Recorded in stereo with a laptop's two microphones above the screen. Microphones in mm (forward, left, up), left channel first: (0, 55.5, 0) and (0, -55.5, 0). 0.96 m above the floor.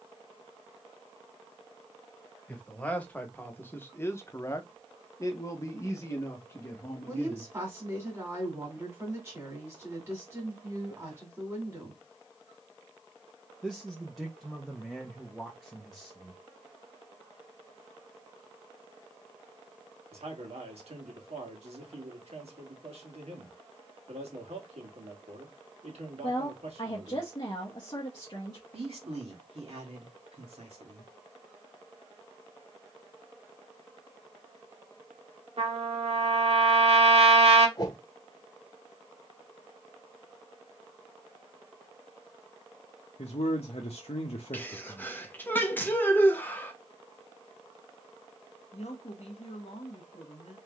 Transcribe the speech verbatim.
If the last hypothesis is correct, it will be easy enough to get home William's again. fascinated eye wandered from the cherries to the distant view out of the window. This is the dictum of the man who walks in his sleep. His haggard eyes turned to Defarge as if he would have transferred the question to him. But as no help came from that quarter, he turned back well, on the question. Well, I have just now a sort of strange... Beastly, he added concisely. His words had a strange effect upon him. We hope we'll be here long before the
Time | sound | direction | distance
2.5 | a man speaking | 10° left (ahead or behind) | 1.6 m
7.1 | a woman speaking | 25° right (ahead or behind) | 2.5 m
13.6 | a man speaking | centre (ahead or behind) | 0.8 m
20.1 | a man speaking | 70° right (ahead or behind) | 1.8 m
26.2 | a woman speaking | 40° left (ahead or behind) | 0.8 m
28.7 | a man speaking | 60° right (ahead or behind) | 1.6 m
35.6 | a trumpet | 65° right (ahead or behind) | 0.9 m
37.8 | a whoosh | 35° left (ahead or behind) | 1.0 m
43.2 | a man speaking | 65° left (ahead or behind) | 0.7 m
44.5 | a sneeze | 15° left (ahead or behind) | 1.0 m
48.7 | a woman speaking | 70° left (ahead or behind) | 1.3 m